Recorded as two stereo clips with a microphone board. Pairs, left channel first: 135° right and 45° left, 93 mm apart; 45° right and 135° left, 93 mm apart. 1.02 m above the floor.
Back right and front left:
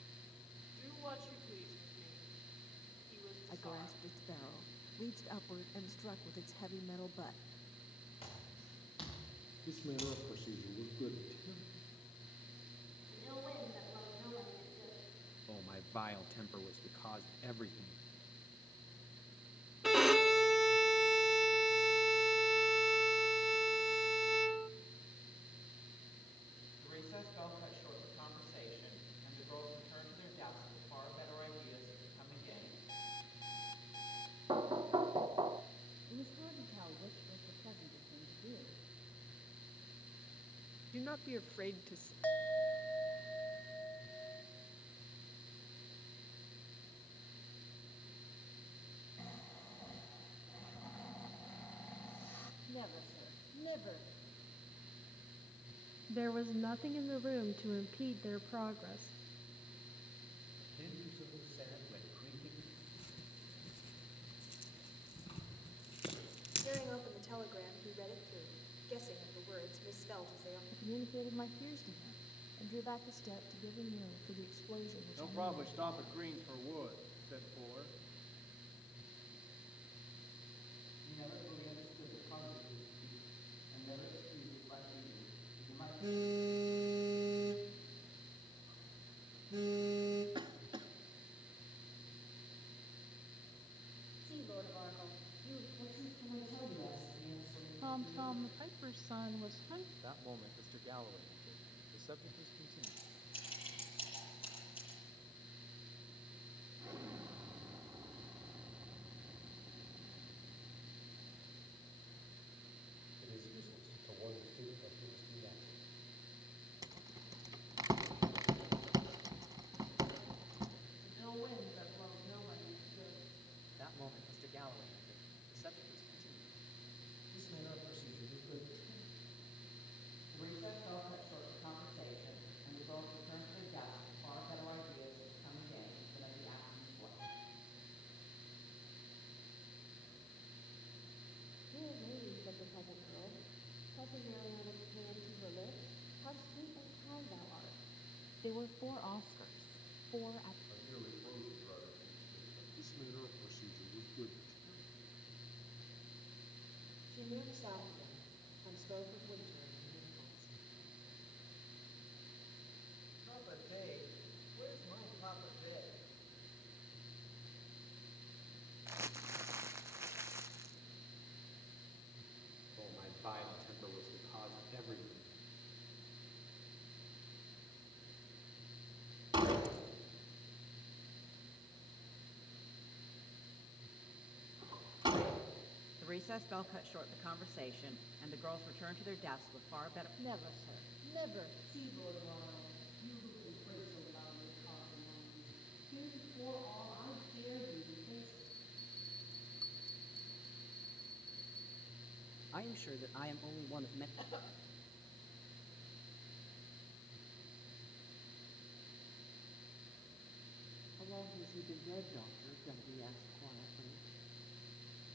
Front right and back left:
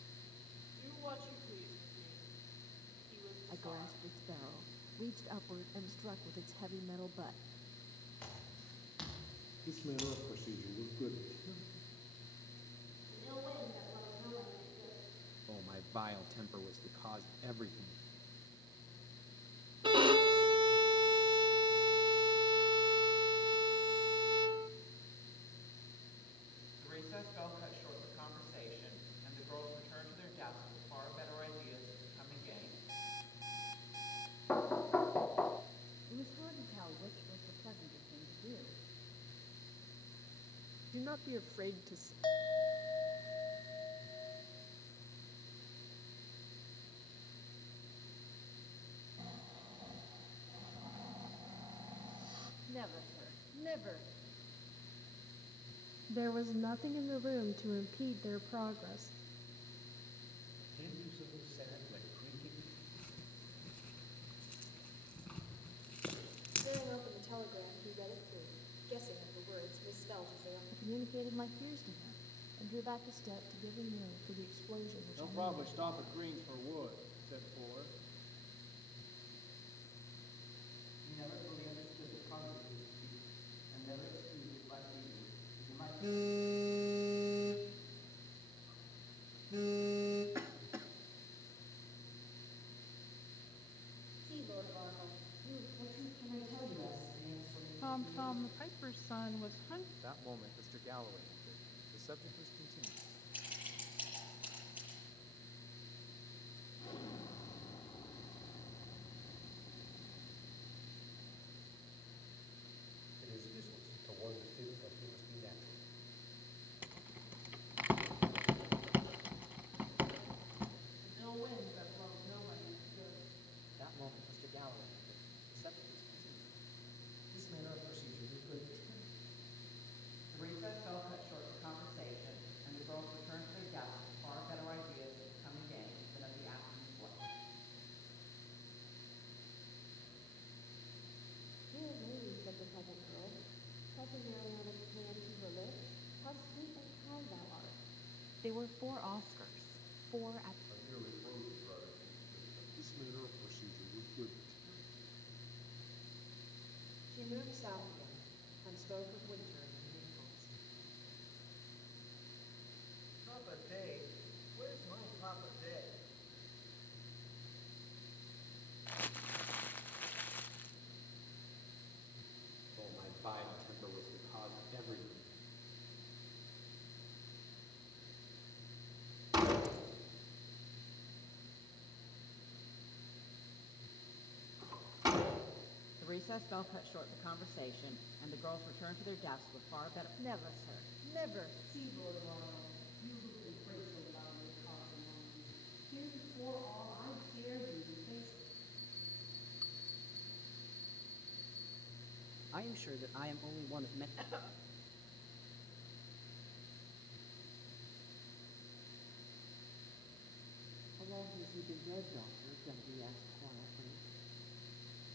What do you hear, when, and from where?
0.7 s a woman speaking: 135° left, 4 m
3.5 s a woman speaking: 175° left, 0.7 m
8.2 s footsteps: 125° right, 9.5 m; by 10.2 s 140° right, 10 m
9.7 s a man speaking: 100° right, 3 m
13.0 s a woman speaking: 140° left, 9.5 m
15.5 s a man speaking: 165° left, 0.8 m
19.8 s a violin: 130° left, 0.6 m
26.8 s a woman speaking: 120° right, 8 m
32.9 s an alarm clock: 175° right, 1.3 m
34.5 s knocking: 25° left, 0.6 m
36.1 s a woman speaking: 80° left, 1.7 m
40.9 s a woman speaking: 150° left, 0.5 m
42.2 s a bell: 65° right, 0.9 m
49.2 s snoring: 160° left, 1.5 m
52.7 s a woman speaking: 150° right, 1.8 m
56.1 s a woman speaking: 115° left, 0.7 m
60.6 s a man speaking: 120° left, 6.5 m
62.6 s tearing paper: 125° right, 3.5 m
66.6 s a woman speaking: 135° left, 3 m
70.7 s a woman speaking: 175° left, 1.6 m
75.2 s a man speaking: 120° left, 2 m
81.0 s a man speaking: 105° right, 8 m
86.0 s a phone buzzing: 90° left, 2 m
90.3 s a cough: 75° left, 2 m
94.2 s a woman speaking: 155° left, 3.5 m
95.8 s a woman speaking: 165° right, 8.5 m
97.8 s a woman speaking: 20° left, 0.8 m
99.9 s a man speaking: 85° left, 0.9 m
102.8 s scissors: 150° right, 10 m
106.8 s an explosion: 15° right, 1.0 m
113.2 s a man speaking: 75° left, 4.5 m
116.8 s a rattle: 75° left, 1.2 m
120.9 s a woman speaking: straight behind, 8 m
123.7 s a man speaking: 130° left, 3 m
127.3 s a man speaking: 170° right, 6 m
130.3 s a woman speaking: 135° right, 6.5 m
137.2 s a violin: 165° left, 9 m
141.7 s a woman speaking: 95° right, 3 m
148.4 s a woman speaking: 160° right, 1.0 m
150.7 s a man speaking: straight behind, 4 m
152.8 s a man speaking: 175° right, 2.5 m
157.1 s a woman speaking: 85° left, 4.5 m
163.3 s a man speaking: 125° right, 6 m
168.9 s crumpling: 10° left, 0.5 m
172.8 s a man speaking: 120° left, 4 m
179.3 s a door slam: 85° left, 5.5 m
186.0 s a woman speaking: 30° right, 0.9 m
190.2 s a woman speaking: 75° left, 1.2 m
191.7 s a woman speaking: 110° right, 7.5 m
198.4 s a bell: 120° right, 2 m
202.5 s a man speaking: 175° left, 0.8 m
204.2 s a cough: 150° right, 1.4 m
211.0 s a woman speaking: 165° left, 2.0 m